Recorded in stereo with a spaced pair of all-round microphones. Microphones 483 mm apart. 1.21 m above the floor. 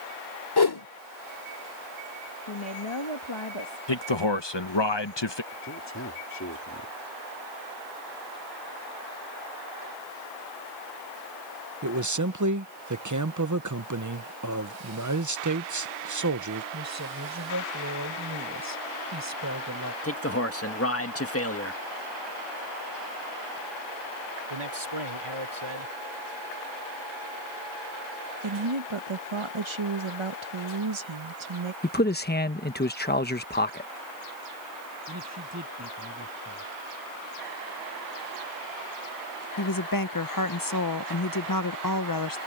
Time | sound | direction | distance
0.6 | a whoosh | 50° left (ahead or behind) | ?
2.5 | a woman speaking | 70° left (ahead or behind) | ?
3.9 | a man speaking | 60° left (ahead or behind) | ?
5.5 | a man speaking | 35° left (ahead or behind) | ?
11.8 | a man speaking | 35° right (ahead or behind) | ?
16.7 | a woman speaking | 35° right (ahead or behind) | ?
20.0 | a man speaking | 30° left (ahead or behind) | ?
24.5 | a man speaking | 85° right | ?
28.4 | a woman speaking | 70° right (ahead or behind) | ?
31.8 | a man speaking | 20° left (ahead or behind) | ?
35.1 | a man speaking | 35° right (ahead or behind) | ?
39.6 | a woman speaking | 45° left (ahead or behind) | ?